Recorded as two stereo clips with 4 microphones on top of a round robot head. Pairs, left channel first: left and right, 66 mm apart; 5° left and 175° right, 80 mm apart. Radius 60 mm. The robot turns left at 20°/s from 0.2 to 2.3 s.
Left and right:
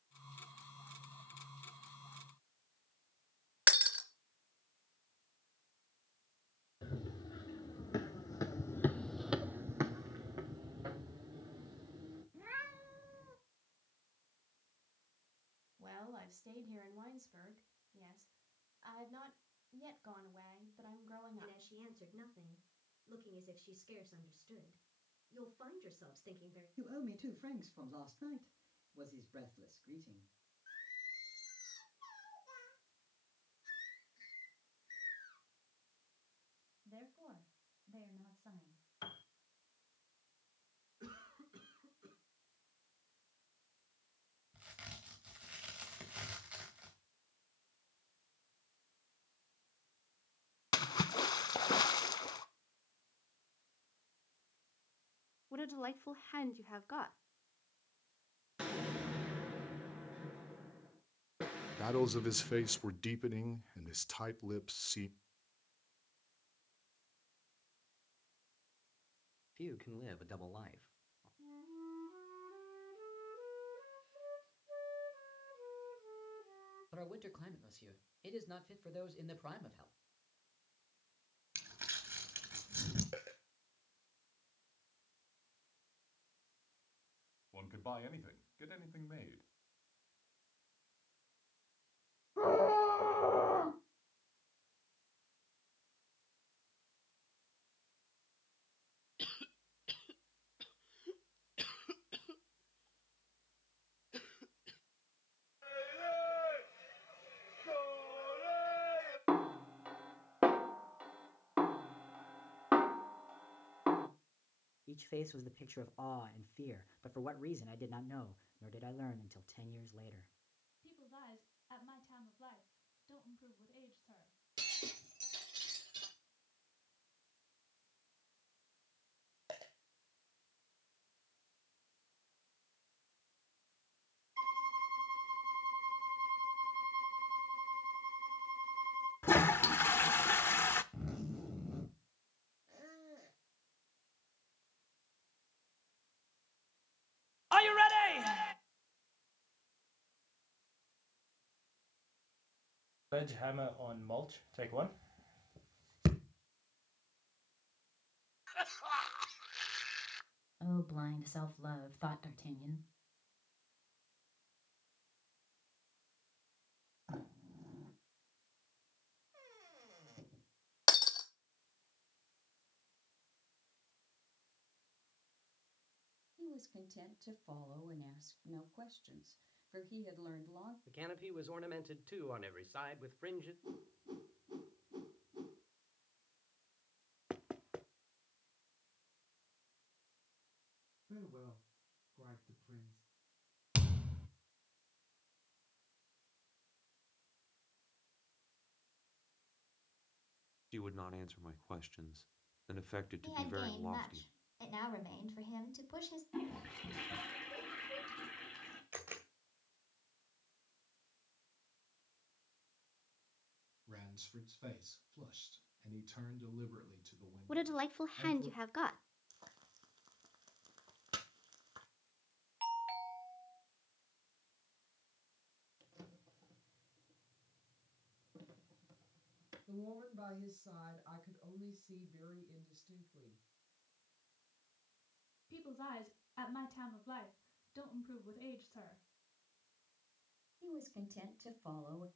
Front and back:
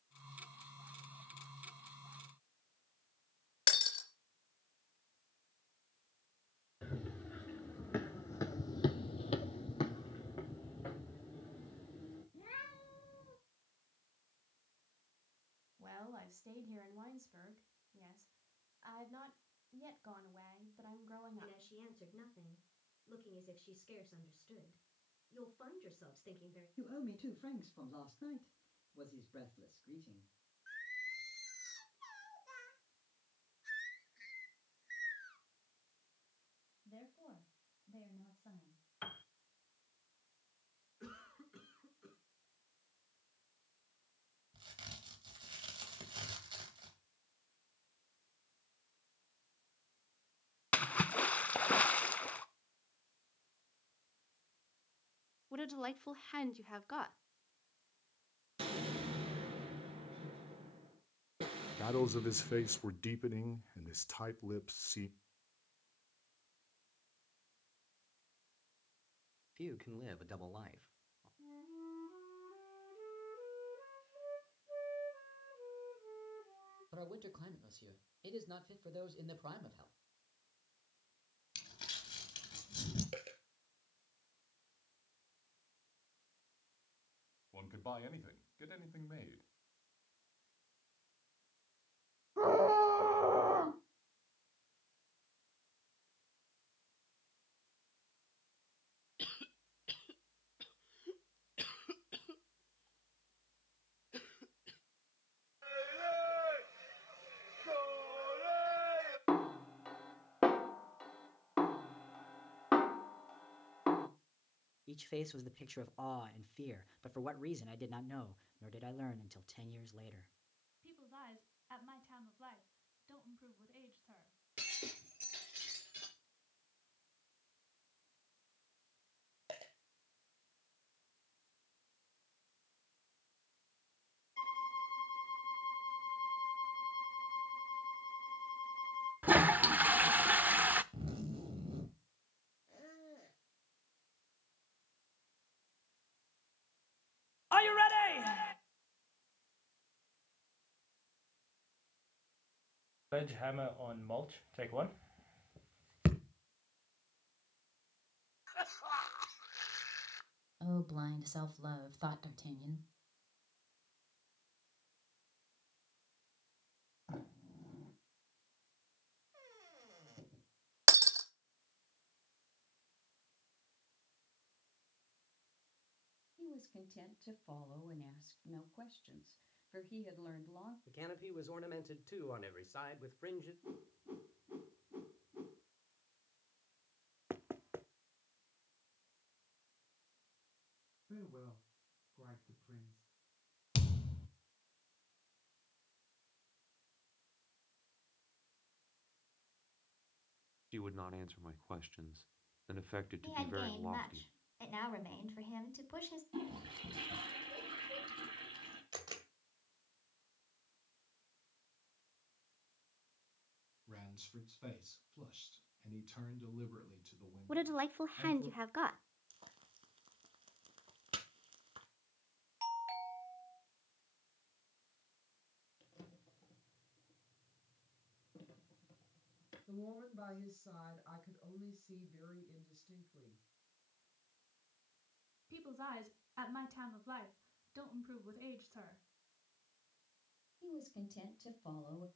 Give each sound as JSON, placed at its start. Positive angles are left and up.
{"t": 3.7, "sound": "breaking glass", "azimuth_deg": -25, "distance_m": 2.5}
{"t": 6.8, "sound": "running footsteps", "azimuth_deg": 80, "distance_m": 3.5}
{"t": 12.3, "sound": "a cat meowing", "azimuth_deg": -30, "distance_m": 1.6}
{"t": 15.8, "sound": "a woman speaking", "azimuth_deg": -120, "distance_m": 2.5}
{"t": 21.4, "sound": "a woman speaking", "azimuth_deg": -75, "distance_m": 6.5}
{"t": 26.8, "sound": "a man speaking", "azimuth_deg": -65, "distance_m": 6.0}
{"t": 30.7, "sound": "singing", "azimuth_deg": 90, "distance_m": 3.0}
{"t": 36.9, "sound": "a woman speaking", "azimuth_deg": -50, "distance_m": 3.0}
{"t": 39.0, "sound": "a piano", "azimuth_deg": 75, "distance_m": 0.8}
{"t": 41.0, "sound": "a cough", "azimuth_deg": -85, "distance_m": 6.5}
{"t": 44.5, "sound": "a crack", "azimuth_deg": -165, "distance_m": 3.0}
{"t": 50.7, "sound": "a splash", "azimuth_deg": 75, "distance_m": 0.6}
{"t": 55.5, "sound": "a woman speaking", "azimuth_deg": 80, "distance_m": 0.9}
{"t": 58.6, "sound": "an explosion", "azimuth_deg": -170, "distance_m": 2.5}
{"t": 61.8, "sound": "a man speaking", "azimuth_deg": 10, "distance_m": 0.8}
{"t": 69.6, "sound": "a man speaking", "azimuth_deg": 130, "distance_m": 1.2}
{"t": 71.4, "sound": "a flute", "azimuth_deg": -105, "distance_m": 4.5}
{"t": 76.9, "sound": "a man speaking", "azimuth_deg": -175, "distance_m": 1.6}
{"t": 81.5, "sound": "crumpling", "azimuth_deg": -40, "distance_m": 4.0}
{"t": 83.1, "sound": "a dropped coin", "azimuth_deg": -150, "distance_m": 1.5}
{"t": 87.5, "sound": "a man speaking", "azimuth_deg": 50, "distance_m": 2.0}
{"t": 92.4, "sound": "a scream", "azimuth_deg": 140, "distance_m": 2.5}
{"t": 99.2, "sound": "a cough", "azimuth_deg": 45, "distance_m": 0.8}
{"t": 105.6, "sound": "singing", "azimuth_deg": 140, "distance_m": 0.8}
{"t": 109.3, "sound": "a snare drum", "azimuth_deg": -65, "distance_m": 1.4}
{"t": 114.9, "sound": "a man speaking", "azimuth_deg": 90, "distance_m": 0.9}
{"t": 120.8, "sound": "a woman speaking", "azimuth_deg": 115, "distance_m": 3.0}
{"t": 124.6, "sound": "breaking glass", "azimuth_deg": -100, "distance_m": 5.5}
{"t": 129.5, "sound": "a dropped coin", "azimuth_deg": -135, "distance_m": 1.3}
{"t": 134.4, "sound": "a violin", "azimuth_deg": -55, "distance_m": 4.0}
{"t": 139.2, "sound": "a toilet flushing", "azimuth_deg": 125, "distance_m": 0.7}
{"t": 140.9, "sound": "a zipper", "azimuth_deg": -175, "distance_m": 3.5}
{"t": 142.7, "sound": "a squeak", "azimuth_deg": -60, "distance_m": 5.5}
{"t": 147.5, "sound": "a shout", "azimuth_deg": -20, "distance_m": 0.8}
{"t": 153.1, "sound": "hammering", "azimuth_deg": -100, "distance_m": 1.6}
{"t": 158.5, "sound": "a cough", "azimuth_deg": 5, "distance_m": 1.0}
{"t": 160.6, "sound": "a woman speaking", "azimuth_deg": 160, "distance_m": 1.9}
{"t": 167.1, "sound": "a sliding door", "azimuth_deg": -55, "distance_m": 6.5}
{"t": 169.3, "sound": "a squeak", "azimuth_deg": -125, "distance_m": 1.4}
{"t": 170.9, "sound": "breaking glass", "azimuth_deg": 135, "distance_m": 0.6}
{"t": 176.4, "sound": "a woman speaking", "azimuth_deg": -75, "distance_m": 2.5}
{"t": 180.9, "sound": "a man speaking", "azimuth_deg": -35, "distance_m": 1.5}
{"t": 183.6, "sound": "a whoosh", "azimuth_deg": -105, "distance_m": 2.5}
{"t": 187.3, "sound": "knocking", "azimuth_deg": -150, "distance_m": 0.6}
{"t": 191.1, "sound": "a man speaking", "azimuth_deg": -95, "distance_m": 4.5}
{"t": 193.8, "sound": "a thud", "azimuth_deg": -20, "distance_m": 0.8}
{"t": 200.7, "sound": "a man speaking", "azimuth_deg": 155, "distance_m": 0.9}
{"t": 203.2, "sound": "a woman speaking", "azimuth_deg": 70, "distance_m": 3.0}
{"t": 206.3, "sound": "a toilet flushing", "azimuth_deg": 175, "distance_m": 3.5}
{"t": 208.9, "sound": "a camera shutter", "azimuth_deg": -150, "distance_m": 2.0}
{"t": 213.9, "sound": "a man speaking", "azimuth_deg": -95, "distance_m": 5.0}
{"t": 217.5, "sound": "a woman speaking", "azimuth_deg": 150, "distance_m": 0.9}
{"t": 219.3, "sound": "frying", "azimuth_deg": -135, "distance_m": 0.8}
{"t": 222.6, "sound": "a doorbell", "azimuth_deg": -140, "distance_m": 2.0}
{"t": 225.8, "sound": "a drawer", "azimuth_deg": -55, "distance_m": 3.0}
{"t": 229.7, "sound": "a woman speaking", "azimuth_deg": -85, "distance_m": 7.0}
{"t": 235.5, "sound": "a woman speaking", "azimuth_deg": 135, "distance_m": 4.0}
{"t": 240.6, "sound": "a woman speaking", "azimuth_deg": -40, "distance_m": 4.0}